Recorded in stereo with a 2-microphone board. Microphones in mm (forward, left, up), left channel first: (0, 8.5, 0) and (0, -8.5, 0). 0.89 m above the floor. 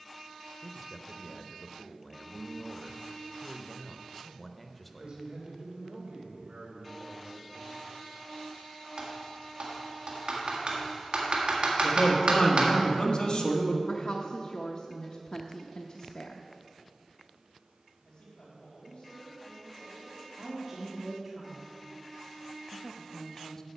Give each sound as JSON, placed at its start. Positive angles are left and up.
{"t": 0.6, "sound": "a man speaking", "side_deg": 0, "distance_m": 0.7}
{"t": 4.9, "sound": "a man speaking", "side_deg": -65, "distance_m": 3.5}
{"t": 9.0, "sound": "typing on a keyboard", "side_deg": -60, "distance_m": 1.7}
{"t": 11.8, "sound": "a man speaking", "side_deg": 55, "distance_m": 1.4}
{"t": 13.9, "sound": "a woman speaking", "side_deg": 55, "distance_m": 0.6}
{"t": 18.1, "sound": "a woman speaking", "side_deg": 65, "distance_m": 3.5}
{"t": 20.4, "sound": "a woman speaking", "side_deg": -10, "distance_m": 1.9}
{"t": 22.7, "sound": "a woman speaking", "side_deg": 25, "distance_m": 0.8}